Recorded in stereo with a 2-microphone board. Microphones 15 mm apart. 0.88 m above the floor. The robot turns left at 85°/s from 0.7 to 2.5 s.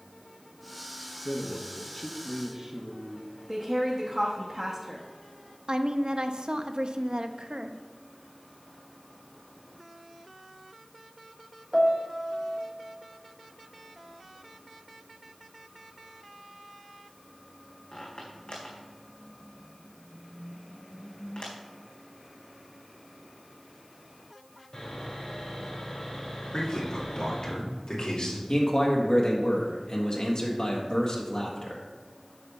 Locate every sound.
1.2 s a man speaking: 75° left, 0.8 m; by 3.3 s 30° right, 0.8 m
3.5 s a woman speaking: 25° right (ahead or behind), 1.0 m
5.7 s a woman speaking: 65° right (ahead or behind), 0.6 m
11.7 s a piano: 15° right (ahead or behind), 1.1 m
17.9 s a squeak: 70° left (ahead or behind), 2 m
24.7 s sawing: 50° left (ahead or behind), 2.5 m
26.5 s a man speaking: 65° left (ahead or behind), 2 m
28.5 s a man speaking: 50° left (ahead or behind), 1.6 m